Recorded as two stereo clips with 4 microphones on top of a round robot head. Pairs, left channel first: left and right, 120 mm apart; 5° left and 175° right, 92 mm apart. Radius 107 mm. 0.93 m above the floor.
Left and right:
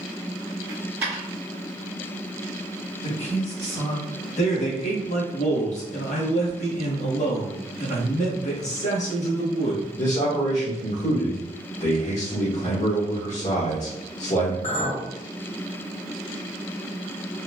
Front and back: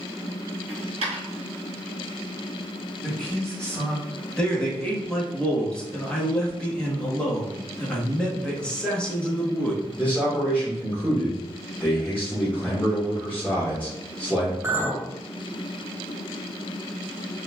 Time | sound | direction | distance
0.7 | a dropped coin | 165° right | 1.7 m
3.0 | a man speaking | 85° left | 1.9 m
4.4 | a man speaking | 85° left | 1.5 m
10.0 | a man speaking | 80° left | 1.9 m
14.6 | a clink | 120° left | 1.6 m